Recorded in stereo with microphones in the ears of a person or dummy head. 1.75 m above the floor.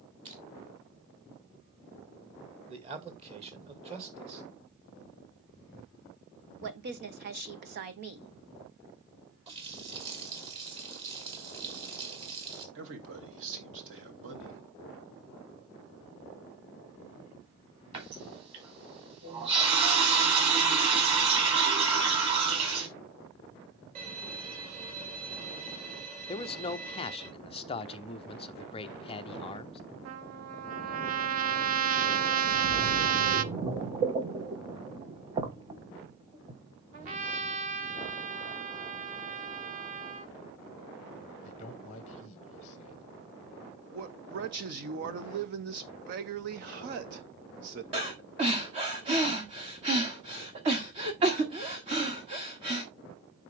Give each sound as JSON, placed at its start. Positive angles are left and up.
{"t": 0.2, "sound": "crushing", "side_deg": -35, "distance_m": 1.7}
{"t": 2.7, "sound": "a man speaking", "side_deg": -35, "distance_m": 2.0}
{"t": 6.6, "sound": "a woman speaking", "side_deg": -55, "distance_m": 1.4}
{"t": 9.5, "sound": "a running tap", "side_deg": -30, "distance_m": 1.8}
{"t": 12.8, "sound": "a man speaking", "side_deg": -70, "distance_m": 2.5}
{"t": 17.9, "sound": "a running tap", "side_deg": -30, "distance_m": 4.5}
{"t": 23.9, "sound": "a violin", "side_deg": -40, "distance_m": 3.5}
{"t": 26.3, "sound": "a man speaking", "side_deg": 30, "distance_m": 0.5}
{"t": 30.1, "sound": "a trumpet", "side_deg": -70, "distance_m": 0.8}
{"t": 32.4, "sound": "a splash", "side_deg": -25, "distance_m": 1.2}
{"t": 36.9, "sound": "a trumpet", "side_deg": -40, "distance_m": 1.4}
{"t": 41.4, "sound": "a man speaking", "side_deg": 40, "distance_m": 1.0}
{"t": 43.9, "sound": "a man speaking", "side_deg": -45, "distance_m": 0.8}
{"t": 47.9, "sound": "breathing", "side_deg": -25, "distance_m": 1.5}